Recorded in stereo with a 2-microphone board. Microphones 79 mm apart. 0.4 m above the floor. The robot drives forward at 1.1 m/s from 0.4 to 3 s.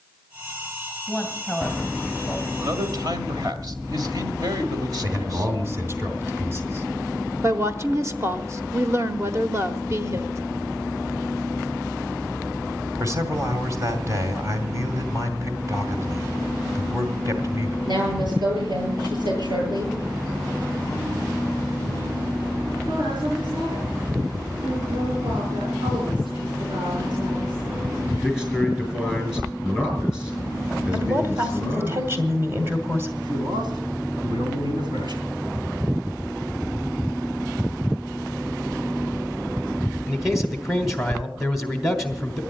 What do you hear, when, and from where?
1.1 s a woman speaking: 5° right (ahead or behind), 2.5 m; by 2.5 s 10° right (ahead or behind), 1.5 m
2.6 s a man speaking: 55° right (ahead or behind), 1.7 m
5.0 s a man speaking: 35° right (ahead or behind), 3 m
7.4 s a woman speaking: 40° right (ahead or behind), 0.9 m
13.0 s a man speaking: 40° right (ahead or behind), 2.5 m
17.9 s a woman speaking: 70° right (ahead or behind), 9.5 m
22.9 s a woman speaking: 65° right (ahead or behind), 5.5 m
28.1 s a man speaking: 5° right (ahead or behind), 6 m
30.9 s a woman speaking: 30° right (ahead or behind), 2.5 m
33.2 s a man speaking: 65° right (ahead or behind), 3 m
40.1 s a man speaking: centre (ahead or behind), 1.3 m